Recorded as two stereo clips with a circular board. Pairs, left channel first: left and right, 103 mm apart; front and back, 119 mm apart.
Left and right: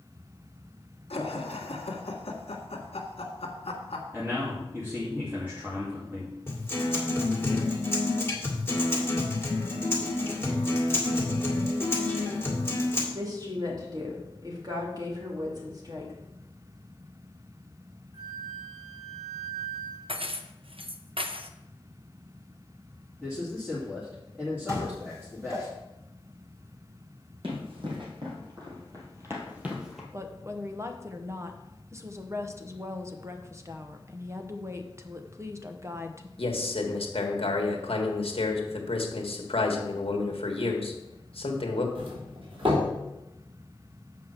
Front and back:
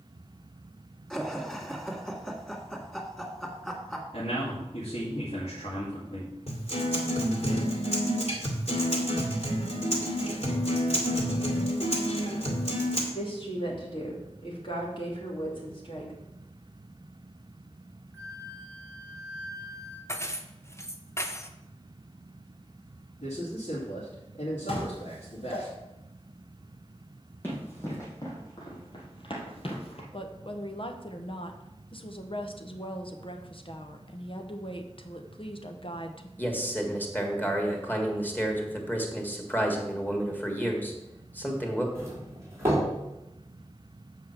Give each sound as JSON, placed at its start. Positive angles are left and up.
{"t": 1.1, "sound": "laughter", "azimuth_deg": 85, "distance_m": 1.8}
{"t": 4.1, "sound": "a man speaking", "azimuth_deg": -20, "distance_m": 2.5}
{"t": 6.5, "sound": "a guitar", "azimuth_deg": 20, "distance_m": 2.0}
{"t": 13.2, "sound": "a woman speaking", "azimuth_deg": -40, "distance_m": 2.5}
{"t": 18.1, "sound": "a flute", "azimuth_deg": 75, "distance_m": 1.5}
{"t": 20.1, "sound": "keys jangling", "azimuth_deg": -65, "distance_m": 0.6}
{"t": 23.2, "sound": "a man speaking", "azimuth_deg": -10, "distance_m": 3.0}
{"t": 24.7, "sound": "dishes clattering", "azimuth_deg": -30, "distance_m": 3.5}
{"t": 27.4, "sound": "running footsteps", "azimuth_deg": -70, "distance_m": 4.0}
{"t": 30.1, "sound": "a woman speaking", "azimuth_deg": -30, "distance_m": 0.9}
{"t": 36.4, "sound": "a man speaking", "azimuth_deg": 75, "distance_m": 1.7}
{"t": 42.0, "sound": "a doorbell", "azimuth_deg": -115, "distance_m": 3.0}